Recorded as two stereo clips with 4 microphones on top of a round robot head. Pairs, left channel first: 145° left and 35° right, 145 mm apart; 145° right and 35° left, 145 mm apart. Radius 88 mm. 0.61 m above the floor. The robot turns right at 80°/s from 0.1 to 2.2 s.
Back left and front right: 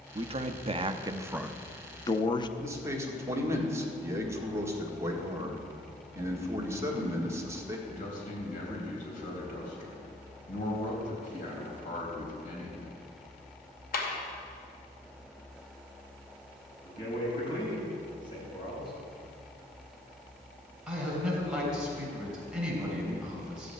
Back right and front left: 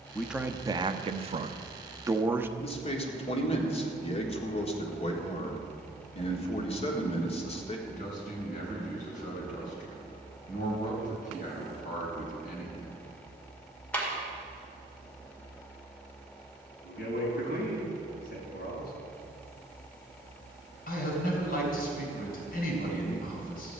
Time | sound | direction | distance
0.1 | a man speaking | 60° right | 0.7 m
2.6 | a man speaking | 105° right | 1.8 m
7.9 | a man speaking | straight behind | 4 m
13.9 | a clap | 135° left | 2.5 m
16.8 | a man speaking | 155° right | 5 m
20.9 | a man speaking | 120° right | 3.5 m